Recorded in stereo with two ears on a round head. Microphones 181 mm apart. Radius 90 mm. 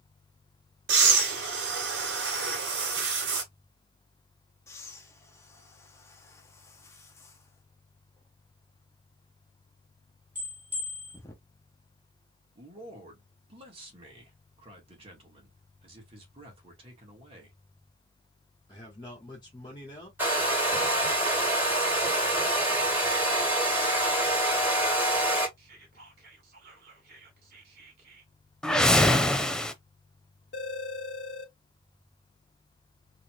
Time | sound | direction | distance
0.9 | breathing | 60° right (ahead or behind) | 1.6 m
4.7 | breathing | 15° left (ahead or behind) | 0.8 m
10.3 | a bell | 10° right (ahead or behind) | 2.5 m
12.6 | a man speaking | 30° right (ahead or behind) | 1.9 m
18.7 | a man speaking | 20° left (ahead or behind) | 1.6 m
20.2 | a hair dryer | 10° right (ahead or behind) | 2 m
25.6 | whispering | 50° right (ahead or behind) | 2 m
28.6 | a whoosh | 5° left (ahead or behind) | 0.5 m
30.5 | a phone ringing | 55° left (ahead or behind) | 1.1 m